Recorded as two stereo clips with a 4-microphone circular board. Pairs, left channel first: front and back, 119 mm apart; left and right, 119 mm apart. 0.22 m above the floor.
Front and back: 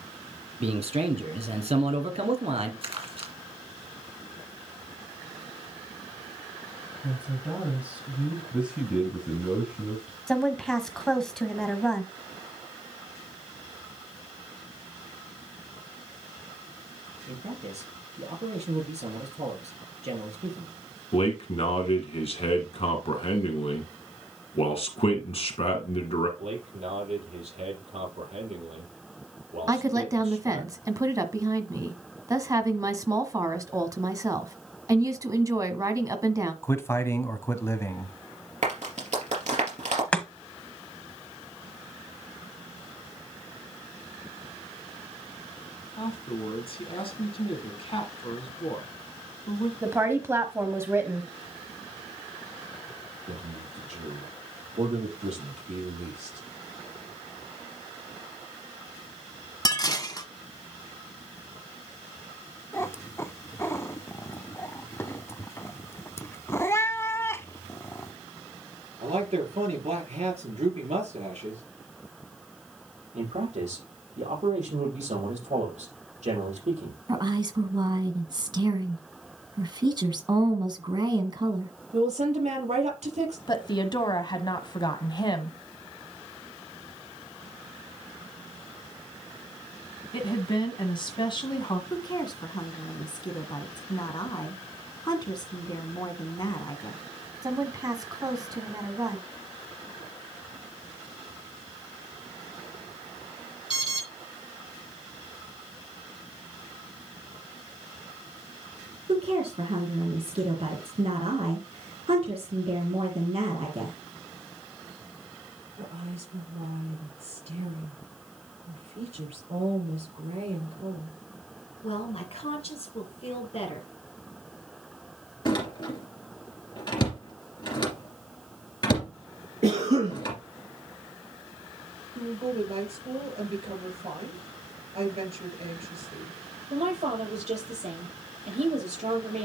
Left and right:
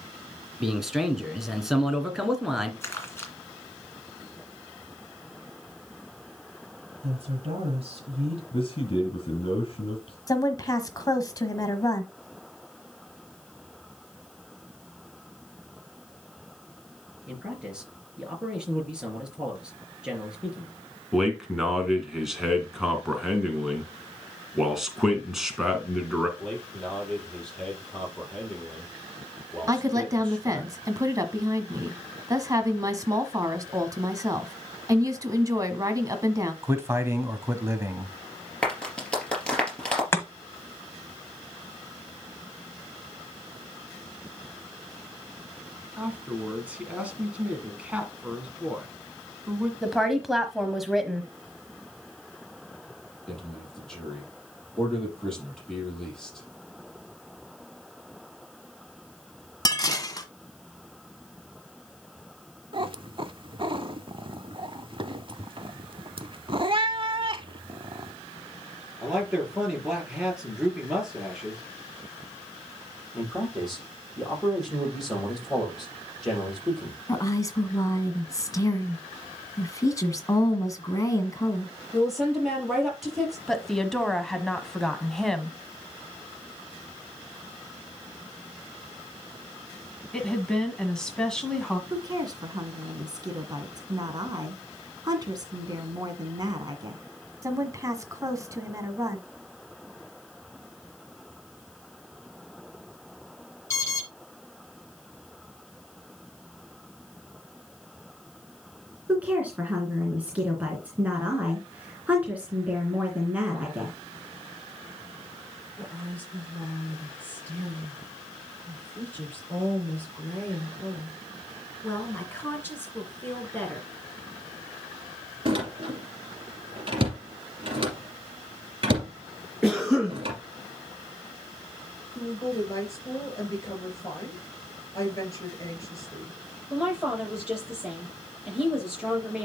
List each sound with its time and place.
0.6 s a man speaking: 175° right, 1.9 m
2.8 s crumpling: 155° left, 2 m
7.0 s a woman speaking: 105° right, 2.5 m
8.5 s a man speaking: 105° left, 2 m
10.3 s a woman speaking: 80° left, 1.3 m
17.3 s a man speaking: 170° right, 4 m
21.1 s a man speaking: 5° right, 2.5 m
26.4 s a man speaking: 175° left, 5.5 m
29.7 s a woman speaking: 135° right, 1.3 m
36.6 s a man speaking: 45° right, 1.1 m
38.6 s a clap: 170° left, 3.5 m
40.1 s chopping: 60° left, 1.2 m
46.0 s a man speaking: 15° right, 2 m
49.8 s a woman speaking: 175° right, 1.1 m
53.3 s a man speaking: 175° left, 5.5 m
59.6 s dishes clattering: 45° left, 1.0 m
62.7 s a cat meowing: 65° right, 0.6 m
69.0 s a man speaking: 170° right, 5 m
73.1 s a man speaking: 175° right, 6.5 m
77.1 s a woman speaking: 140° left, 1.6 m
81.9 s a woman speaking: straight behind, 5.5 m
83.5 s a woman speaking: 5° left, 1.2 m
90.1 s a woman speaking: 10° left, 1.9 m
91.9 s a woman speaking: 45° right, 2 m
97.4 s a woman speaking: 140° right, 1.7 m
103.7 s an alarm: 30° left, 3 m
109.1 s a woman speaking: 165° right, 3 m
115.8 s a woman speaking: 165° left, 4.5 m
121.8 s a woman speaking: 20° left, 3 m
125.5 s a door slam: 50° right, 2.5 m
129.6 s a cough: straight behind, 4.5 m
132.2 s a woman speaking: 150° left, 3.5 m
136.7 s a woman speaking: 175° right, 6.5 m